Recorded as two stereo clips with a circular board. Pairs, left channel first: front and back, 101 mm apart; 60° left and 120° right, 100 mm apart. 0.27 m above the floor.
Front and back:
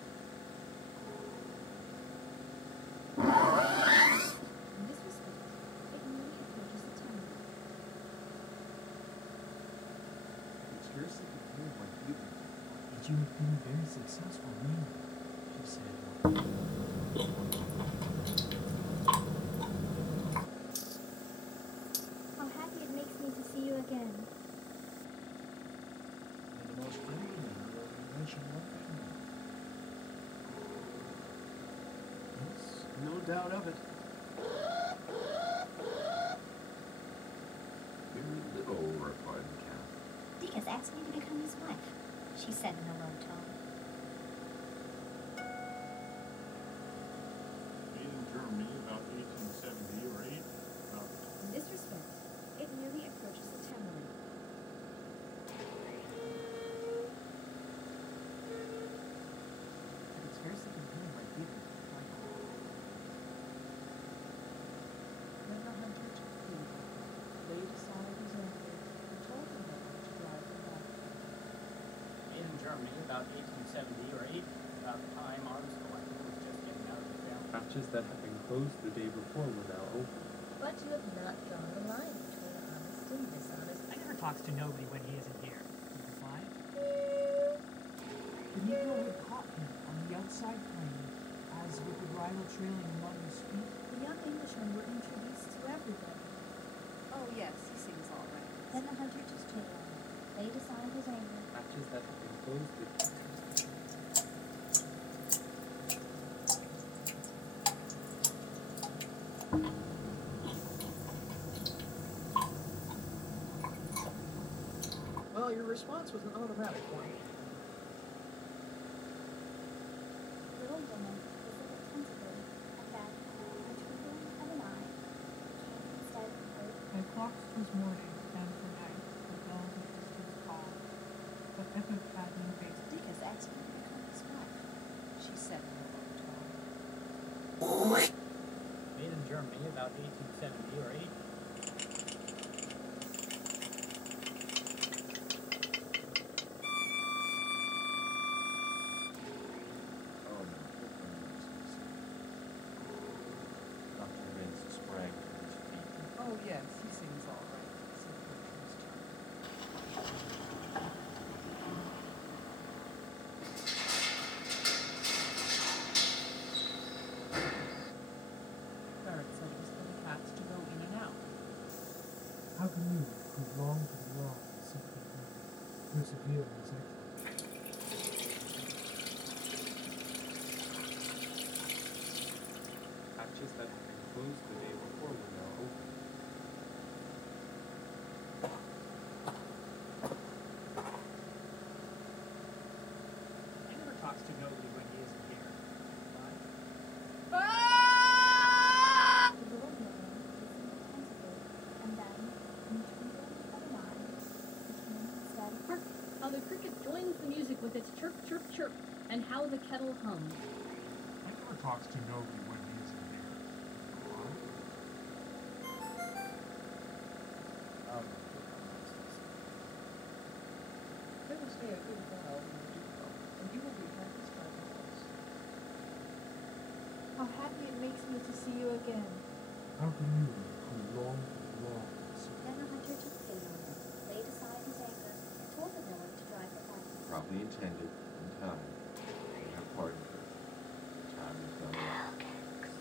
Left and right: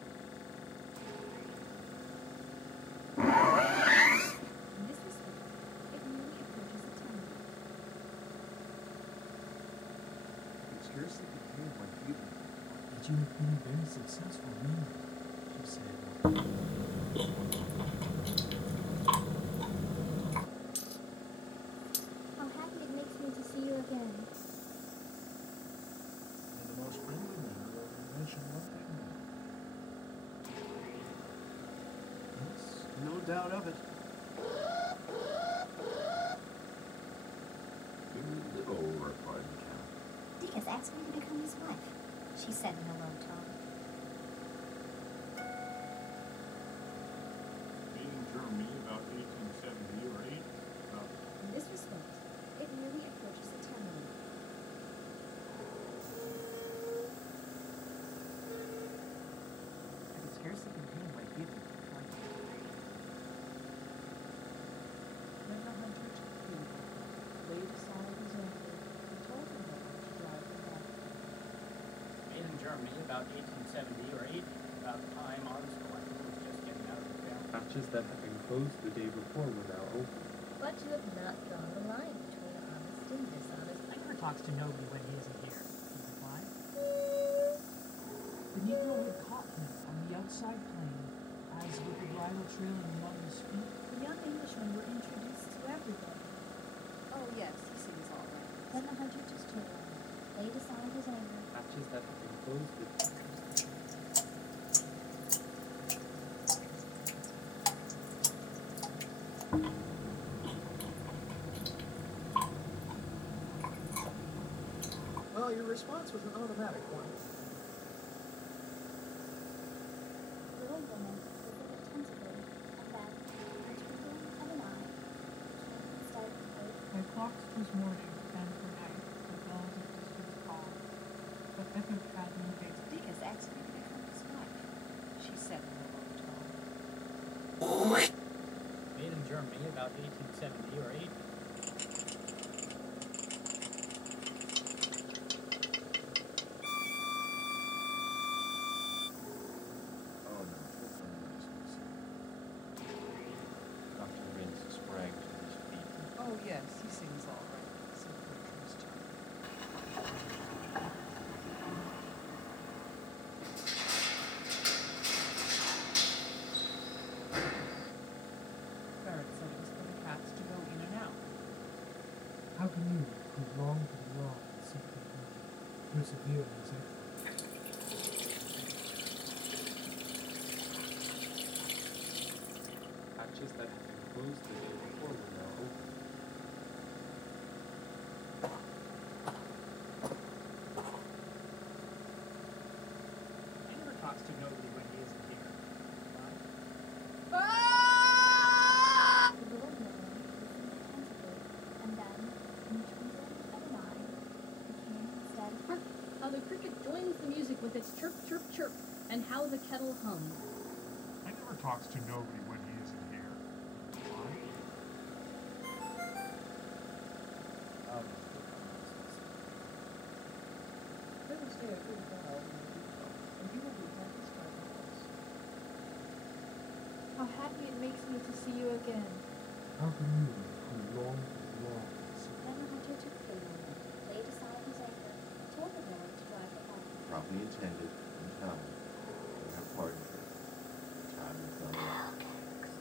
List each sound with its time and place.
3.2 s a zipper: 140° left, 0.8 m
4.7 s a woman speaking: 175° right, 1.3 m
10.6 s a man speaking: 145° left, 1.5 m
12.9 s a man speaking: 75° left, 2.0 m
16.2 s chewing: 140° right, 0.7 m
20.8 s a dropped coin: 55° left, 1.2 m
22.4 s a woman speaking: 60° left, 1.1 m
26.5 s a man speaking: 80° left, 1.5 m
32.4 s a man speaking: 5° left, 1.7 m
34.4 s an alarm: 120° left, 1.2 m
38.1 s a man speaking: 35° left, 1.5 m
40.4 s a woman speaking: 70° left, 1.6 m
45.4 s a guitar: 75° right, 1.2 m
47.9 s a man speaking: 125° left, 1.8 m
51.4 s a woman speaking: 115° right, 1.7 m
56.1 s a squeak: 115° right, 0.8 m
60.1 s a man speaking: 10° right, 2 m
65.5 s a woman speaking: 30° left, 1.4 m
72.3 s a man speaking: 10° left, 1.7 m
77.5 s a man speaking: 25° left, 0.9 m
80.6 s a woman speaking: 10° left, 1.4 m
83.9 s a man speaking: 65° left, 2 m
86.8 s a squeak: 110° left, 1.0 m
88.5 s a woman speaking: 65° left, 2.0 m
93.9 s a woman speaking: 55° right, 1.3 m
97.1 s a woman speaking: 55° left, 1.5 m
98.7 s a woman speaking: 80° left, 1.7 m
101.5 s a man speaking: 30° left, 1.1 m
103.0 s dripping: 20° left, 0.9 m
109.5 s chewing: straight ahead, 2 m
115.3 s a woman speaking: 105° left, 1.0 m
120.5 s a woman speaking: 125° right, 1.1 m
126.9 s a woman speaking: 55° right, 1.4 m
132.9 s a woman speaking: 10° right, 1.3 m
137.6 s throat clearing: 160° left, 0.5 m
139.0 s a man speaking: 30° right, 0.9 m
141.6 s a bell: 80° right, 1.7 m
144.3 s cutlery clinking: 110° right, 1.0 m
146.6 s a violin: 45° right, 1.3 m
150.2 s a man speaking: 25° right, 1.1 m
154.0 s a man speaking: straight ahead, 1.1 m
156.2 s a woman speaking: 150° left, 1.1 m
159.4 s a sliding door: 5° right, 1.2 m
163.4 s crushing: 70° right, 1.6 m
169.0 s a woman speaking: 10° right, 1.9 m
172.6 s a man speaking: 150° left, 1.9 m
177.2 s a running tap: 45° left, 1.4 m
183.2 s a man speaking: 55° left, 1.6 m
188.4 s footsteps: 5° left, 0.8 m; by 191.1 s 105° right, 1.1 m
193.7 s a man speaking: 35° left, 1.7 m
197.3 s a shout: 110° right, 1.4 m
199.4 s a woman speaking: 10° right, 1.0 m
205.7 s a woman speaking: 30° left, 0.9 m
211.2 s a man speaking: 150° left, 1.5 m
215.6 s a ringtone: 150° right, 0.5 m
217.9 s a man speaking: 70° right, 1.4 m
221.3 s a woman speaking: 80° right, 1.2 m
227.2 s a woman speaking: straight ahead, 1.3 m
229.8 s a man speaking: 95° right, 1.7 m
232.4 s a woman speaking: 60° left, 1.9 m
236.9 s a man speaking: 70° right, 1.1 m
241.7 s whispering: 70° left, 2 m